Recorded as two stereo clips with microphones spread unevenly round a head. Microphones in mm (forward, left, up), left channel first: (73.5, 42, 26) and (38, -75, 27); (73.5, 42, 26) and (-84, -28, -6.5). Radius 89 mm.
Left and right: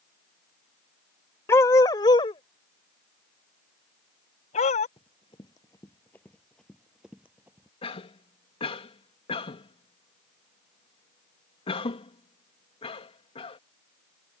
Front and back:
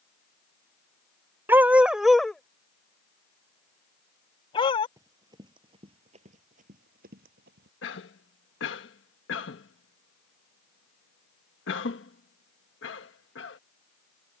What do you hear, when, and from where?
1.5 s a dog barking: 115° left; by 4.9 s 70° left
5.0 s running footsteps: 125° left; by 7.7 s straight behind
7.8 s a cough: 35° left